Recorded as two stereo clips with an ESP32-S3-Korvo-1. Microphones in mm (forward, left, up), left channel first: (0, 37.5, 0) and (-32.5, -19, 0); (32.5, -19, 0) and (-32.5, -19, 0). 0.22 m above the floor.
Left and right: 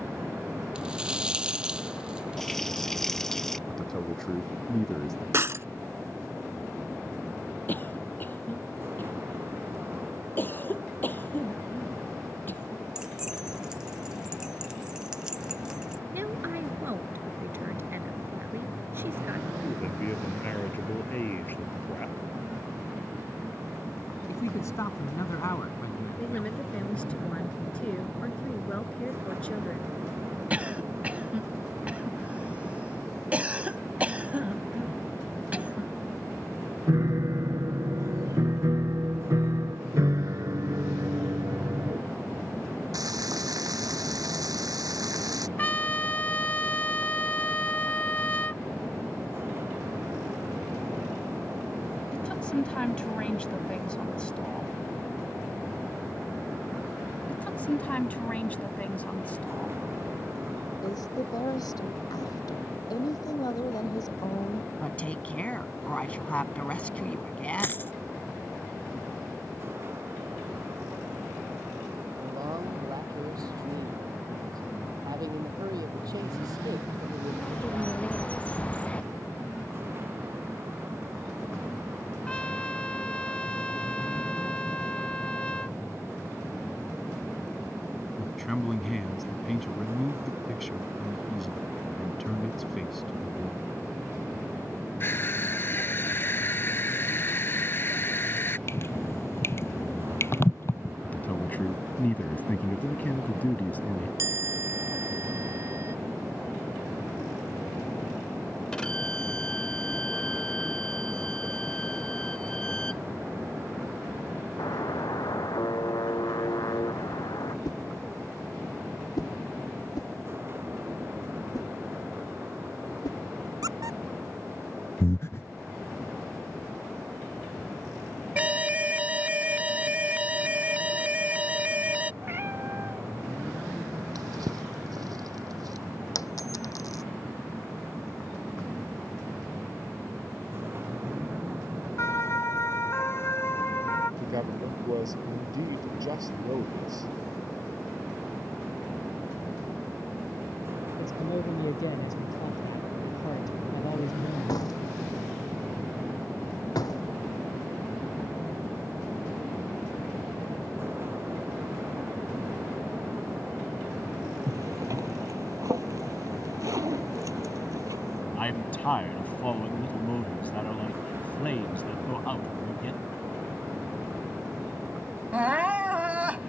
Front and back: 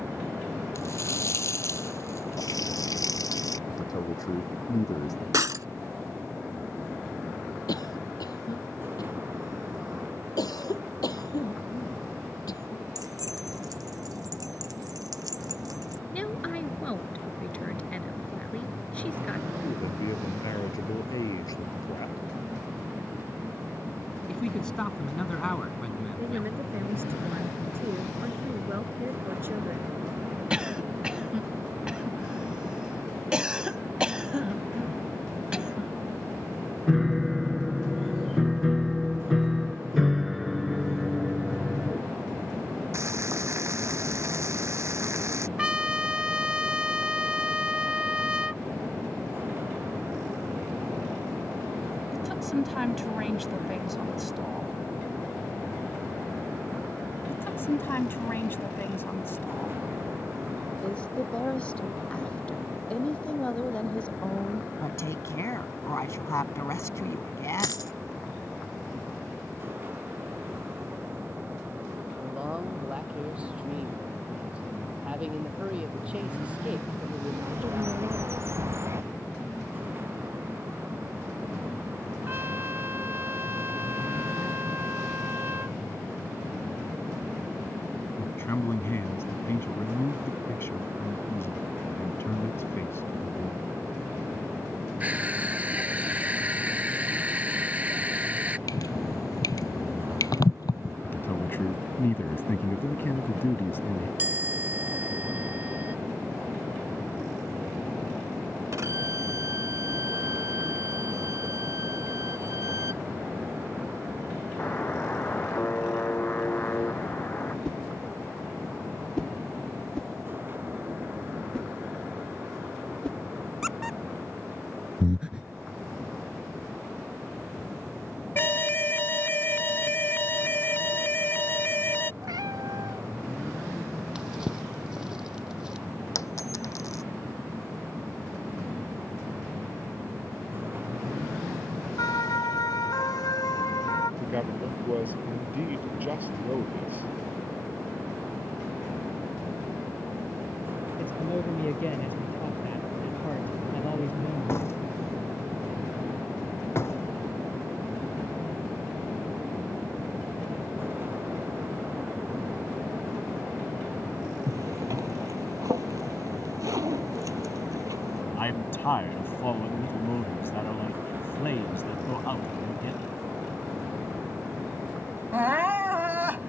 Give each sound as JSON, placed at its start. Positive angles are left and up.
{"t": 0.8, "sound": "a rattle", "azimuth_deg": -45}
{"t": 2.4, "sound": "a running tap", "azimuth_deg": -20}
{"t": 3.7, "sound": "a man speaking", "azimuth_deg": -20}
{"t": 5.3, "sound": "breaking glass", "azimuth_deg": -160}
{"t": 7.7, "sound": "a cough", "azimuth_deg": 5}
{"t": 12.9, "sound": "keys jangling", "azimuth_deg": 165}
{"t": 16.1, "sound": "a woman speaking", "azimuth_deg": -70}
{"t": 19.6, "sound": "a man speaking", "azimuth_deg": 5}
{"t": 24.3, "sound": "a man speaking", "azimuth_deg": 75}
{"t": 26.2, "sound": "a woman speaking", "azimuth_deg": 130}
{"t": 30.5, "sound": "a cough", "azimuth_deg": -130}
{"t": 36.9, "sound": "a piano", "azimuth_deg": -90}
{"t": 42.9, "sound": "frying", "azimuth_deg": -135}
{"t": 45.6, "sound": "a trumpet", "azimuth_deg": 115}
{"t": 52.1, "sound": "a woman speaking", "azimuth_deg": 100}
{"t": 57.3, "sound": "a woman speaking", "azimuth_deg": 15}
{"t": 60.8, "sound": "a woman speaking", "azimuth_deg": 70}
{"t": 64.8, "sound": "a woman speaking", "azimuth_deg": 0}
{"t": 67.6, "sound": "a dropped coin", "azimuth_deg": 5}
{"t": 72.2, "sound": "a man speaking", "azimuth_deg": -110}
{"t": 77.3, "sound": "a bird", "azimuth_deg": 130}
{"t": 82.2, "sound": "a trumpet", "azimuth_deg": 135}
{"t": 88.2, "sound": "a man speaking", "azimuth_deg": -25}
{"t": 95.0, "sound": "crushing", "azimuth_deg": 115}
{"t": 98.7, "sound": "dripping", "azimuth_deg": 15}
{"t": 101.0, "sound": "a man speaking", "azimuth_deg": 20}
{"t": 104.2, "sound": "a chime", "azimuth_deg": -130}
{"t": 108.7, "sound": "a violin", "azimuth_deg": 140}
{"t": 114.6, "sound": "a buzzer", "azimuth_deg": 60}
{"t": 117.7, "sound": "a whoosh", "azimuth_deg": 80}
{"t": 123.6, "sound": "a squeak", "azimuth_deg": -95}
{"t": 125.0, "sound": "breathing", "azimuth_deg": 110}
{"t": 128.3, "sound": "an alarm", "azimuth_deg": -55}
{"t": 132.2, "sound": "a cat meowing", "azimuth_deg": -170}
{"t": 134.2, "sound": "a drawer", "azimuth_deg": -100}
{"t": 136.2, "sound": "a dropped coin", "azimuth_deg": 35}
{"t": 142.0, "sound": "a siren", "azimuth_deg": 15}
{"t": 144.2, "sound": "a man speaking", "azimuth_deg": -120}
{"t": 151.0, "sound": "a man speaking", "azimuth_deg": 60}
{"t": 154.5, "sound": "a door slam", "azimuth_deg": 50}
{"t": 164.5, "sound": "a zipper", "azimuth_deg": -150}
{"t": 168.3, "sound": "a man speaking", "azimuth_deg": 15}
{"t": 175.3, "sound": "crying", "azimuth_deg": -165}